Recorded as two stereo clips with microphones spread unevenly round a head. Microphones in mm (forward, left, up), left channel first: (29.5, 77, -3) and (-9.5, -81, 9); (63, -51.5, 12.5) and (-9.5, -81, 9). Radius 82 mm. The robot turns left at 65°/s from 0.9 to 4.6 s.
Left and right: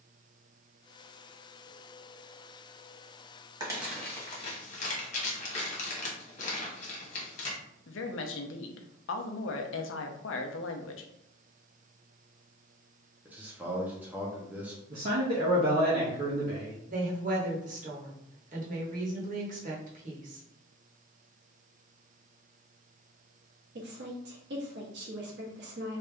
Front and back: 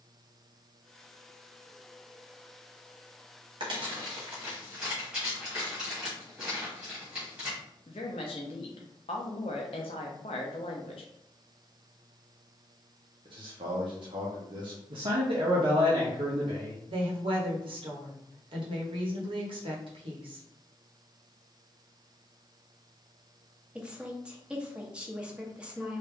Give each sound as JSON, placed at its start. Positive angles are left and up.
{"t": 3.6, "sound": "crumpling", "azimuth_deg": -175, "distance_m": 1.4}
{"t": 7.9, "sound": "a woman speaking", "azimuth_deg": 65, "distance_m": 0.7}
{"t": 13.2, "sound": "a man speaking", "azimuth_deg": 175, "distance_m": 0.9}
{"t": 14.9, "sound": "a man speaking", "azimuth_deg": -145, "distance_m": 0.9}
{"t": 16.9, "sound": "a woman speaking", "azimuth_deg": -150, "distance_m": 1.3}
{"t": 23.8, "sound": "a woman speaking", "azimuth_deg": -80, "distance_m": 1.4}